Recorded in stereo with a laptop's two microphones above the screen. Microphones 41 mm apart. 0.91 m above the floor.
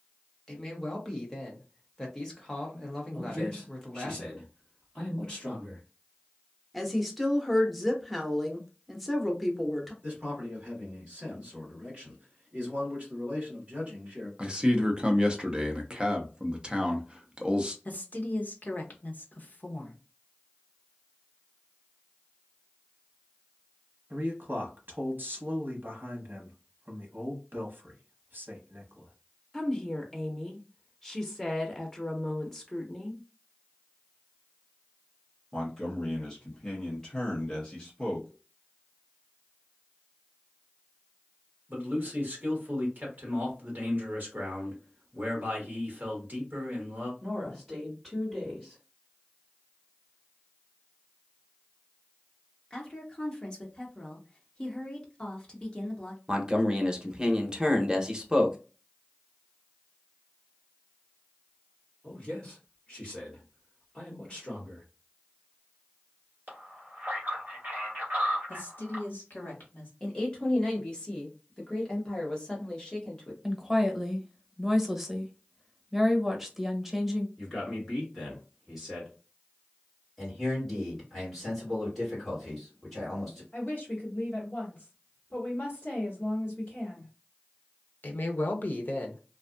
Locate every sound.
0.5 s a man speaking: 10° left (ahead or behind), 0.8 m
3.1 s a man speaking: 20° left (ahead or behind), 1.6 m
6.7 s a woman speaking: 5° right (ahead or behind), 0.7 m
10.0 s a man speaking: 35° right (ahead or behind), 1.7 m
14.4 s a man speaking: 25° right (ahead or behind), 0.5 m
17.9 s a woman speaking: 45° left (ahead or behind), 0.7 m
24.1 s a man speaking: 60° right (ahead or behind), 0.9 m
29.5 s a woman speaking: 5° left (ahead or behind), 0.6 m
35.5 s a man speaking: 10° left (ahead or behind), 0.6 m
41.7 s a man speaking: 45° right (ahead or behind), 1.2 m
47.2 s a woman speaking: centre (ahead or behind), 1.9 m
52.7 s a woman speaking: 15° left (ahead or behind), 0.7 m
56.3 s a man speaking: 20° right (ahead or behind), 0.7 m
62.0 s a man speaking: 25° left (ahead or behind), 1.4 m
66.5 s a man speaking: 55° right (ahead or behind), 1.8 m
68.5 s a woman speaking: 55° left (ahead or behind), 1.4 m
70.0 s a woman speaking: 20° left (ahead or behind), 0.9 m
73.4 s a woman speaking: 5° right (ahead or behind), 0.8 m
77.4 s a man speaking: 10° right (ahead or behind), 1.4 m
80.2 s a man speaking: centre (ahead or behind), 1.9 m
83.5 s a woman speaking: 30° left (ahead or behind), 1.3 m
88.0 s a man speaking: 50° left (ahead or behind), 0.6 m